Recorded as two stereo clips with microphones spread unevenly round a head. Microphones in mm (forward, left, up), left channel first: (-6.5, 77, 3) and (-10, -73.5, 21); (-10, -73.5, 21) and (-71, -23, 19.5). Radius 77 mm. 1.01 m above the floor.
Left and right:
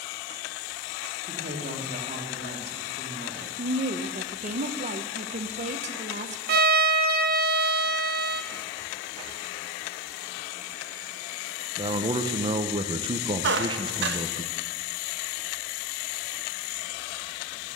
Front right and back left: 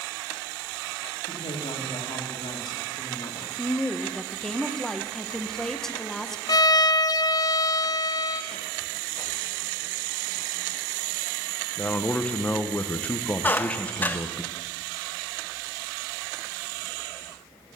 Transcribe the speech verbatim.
He knew that the game of life had been played to the last. Now, in order to know whether two propositions can both be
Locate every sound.
1.3 s a woman speaking: 40° right, 2.5 m
3.6 s a woman speaking: 125° right, 0.9 m
6.5 s a violin: 75° right, 0.6 m
11.8 s a man speaking: 85° right, 0.7 m
13.4 s a squeak: 110° right, 0.7 m